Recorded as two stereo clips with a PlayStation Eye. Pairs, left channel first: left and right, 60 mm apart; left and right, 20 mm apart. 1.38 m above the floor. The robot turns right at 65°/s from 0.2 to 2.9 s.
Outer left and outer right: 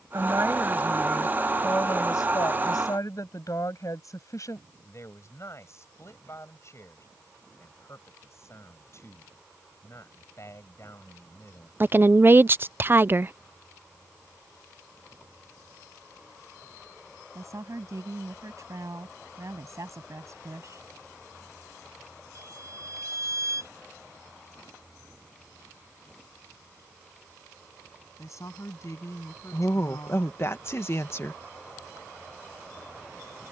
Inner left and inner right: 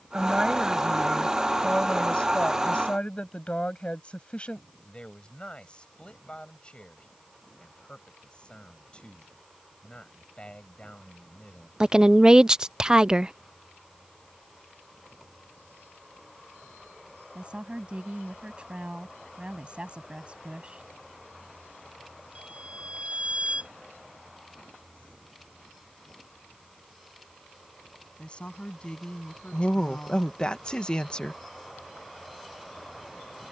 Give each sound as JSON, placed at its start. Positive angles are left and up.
{"t": 0.1, "sound": "a woman speaking", "azimuth_deg": -60}
{"t": 4.8, "sound": "a man speaking", "side_deg": 55}
{"t": 11.8, "sound": "a woman speaking", "side_deg": -35}
{"t": 17.4, "sound": "a woman speaking", "side_deg": -60}
{"t": 22.4, "sound": "a violin", "side_deg": -60}
{"t": 28.2, "sound": "a woman speaking", "side_deg": 55}
{"t": 29.5, "sound": "a woman speaking", "side_deg": 50}